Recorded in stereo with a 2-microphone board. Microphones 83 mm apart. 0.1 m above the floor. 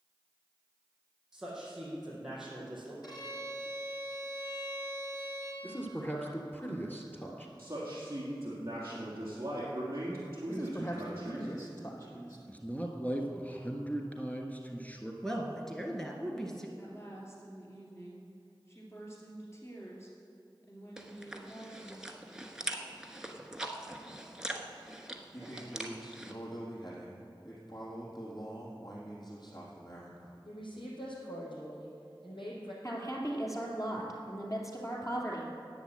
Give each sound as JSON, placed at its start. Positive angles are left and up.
{"t": 1.3, "sound": "a man speaking", "side_deg": -5, "distance_m": 4.5}
{"t": 3.0, "sound": "a violin", "side_deg": 45, "distance_m": 3.0}
{"t": 5.6, "sound": "a man speaking", "side_deg": 20, "distance_m": 2.0}
{"t": 7.6, "sound": "a man speaking", "side_deg": -35, "distance_m": 3.0}
{"t": 10.5, "sound": "a man speaking", "side_deg": 35, "distance_m": 3.0}
{"t": 12.5, "sound": "a man speaking", "side_deg": 15, "distance_m": 1.3}
{"t": 15.2, "sound": "a woman speaking", "side_deg": 5, "distance_m": 1.7}
{"t": 16.8, "sound": "a woman speaking", "side_deg": 30, "distance_m": 2.0}
{"t": 21.0, "sound": "chewing", "side_deg": -5, "distance_m": 1.0}
{"t": 25.3, "sound": "a man speaking", "side_deg": 55, "distance_m": 3.5}
{"t": 30.4, "sound": "a woman speaking", "side_deg": 70, "distance_m": 4.0}
{"t": 32.8, "sound": "a woman speaking", "side_deg": 35, "distance_m": 2.5}